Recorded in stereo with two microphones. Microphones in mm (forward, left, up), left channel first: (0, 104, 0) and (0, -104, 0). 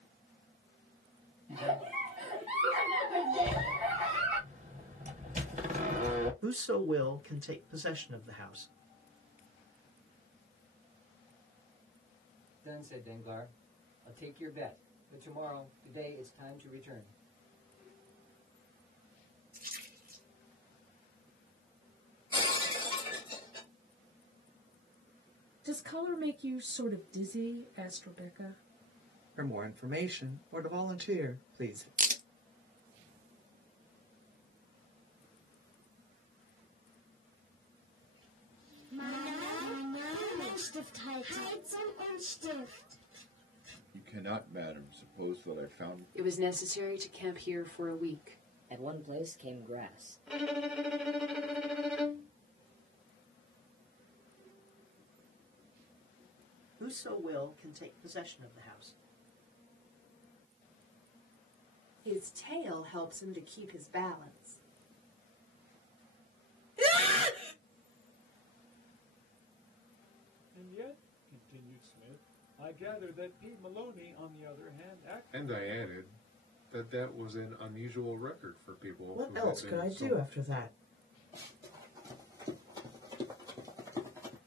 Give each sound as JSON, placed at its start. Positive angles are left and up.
{"t": 1.5, "sound": "a giggle", "side_deg": -30, "distance_m": 2.0}
{"t": 3.4, "sound": "a door slam", "side_deg": -35, "distance_m": 1.2}
{"t": 6.4, "sound": "a man speaking", "side_deg": -85, "distance_m": 1.2}
{"t": 12.6, "sound": "a man speaking", "side_deg": -35, "distance_m": 2.5}
{"t": 19.6, "sound": "a splash", "side_deg": -45, "distance_m": 0.9}
{"t": 22.3, "sound": "breaking glass", "side_deg": -25, "distance_m": 2.5}
{"t": 25.6, "sound": "a woman speaking", "side_deg": -60, "distance_m": 0.8}
{"t": 29.4, "sound": "a woman speaking", "side_deg": -60, "distance_m": 0.9}
{"t": 32.0, "sound": "a crack", "side_deg": -40, "distance_m": 0.6}
{"t": 38.0, "sound": "a cupboard door", "side_deg": -80, "distance_m": 1.2}
{"t": 43.9, "sound": "a man speaking", "side_deg": -55, "distance_m": 0.7}
{"t": 46.1, "sound": "a woman speaking", "side_deg": -55, "distance_m": 1.8}
{"t": 48.7, "sound": "a man speaking", "side_deg": -35, "distance_m": 0.7}
{"t": 50.3, "sound": "a violin", "side_deg": -5, "distance_m": 0.7}
{"t": 56.8, "sound": "a man speaking", "side_deg": -60, "distance_m": 1.6}
{"t": 62.0, "sound": "a woman speaking", "side_deg": -60, "distance_m": 1.7}
{"t": 66.8, "sound": "a scream", "side_deg": -25, "distance_m": 1.4}
{"t": 70.5, "sound": "a man speaking", "side_deg": -60, "distance_m": 2.5}
{"t": 75.3, "sound": "a man speaking", "side_deg": -65, "distance_m": 1.3}
{"t": 79.2, "sound": "a woman speaking", "side_deg": -60, "distance_m": 1.0}
{"t": 81.3, "sound": "running footsteps", "side_deg": -15, "distance_m": 1.9}